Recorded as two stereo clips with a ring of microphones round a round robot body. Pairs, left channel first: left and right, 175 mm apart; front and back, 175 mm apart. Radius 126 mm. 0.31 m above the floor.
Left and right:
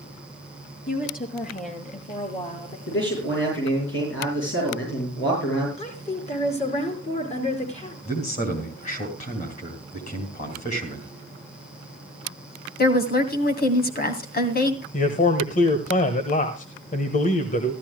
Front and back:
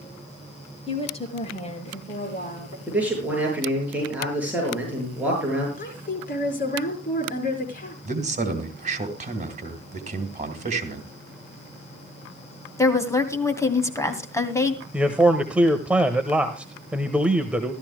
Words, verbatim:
Hewitt took her hand, and for a while... The bishop one afternoon came out of the settlement and walked around... I think there is a round board under the cap. Then suddenly, a short time after, they came upon a fisherman. There was lurking within his breast a vague... He had formed a clear plan at last, and he believed that it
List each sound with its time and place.
0.9 s a woman speaking: 60° left, 5 m; by 2.8 s 40° left, 5 m
2.9 s a man speaking: 100° left, 7.5 m
5.8 s a woman speaking: 40° left, 5 m
8.1 s a man speaking: 140° left, 3 m
12.8 s a woman speaking: 70° left, 2.5 m
14.9 s a man speaking: 100° left, 1.2 m